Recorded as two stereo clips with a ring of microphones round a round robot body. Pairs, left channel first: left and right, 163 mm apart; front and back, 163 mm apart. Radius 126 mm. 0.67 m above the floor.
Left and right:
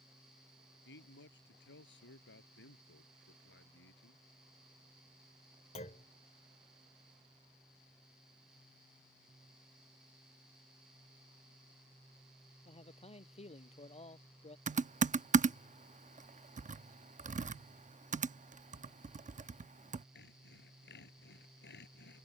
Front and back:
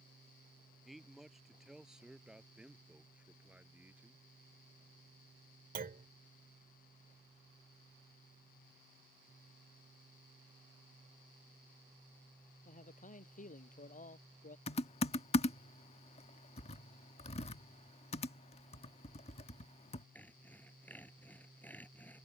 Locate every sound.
0.8 s a man speaking: 90° left; by 4.2 s 105° left
5.8 s a clunk: 150° left
12.7 s a man speaking: 40° left
14.7 s typing on a keyboard: 50° right
20.1 s sawing: 80° left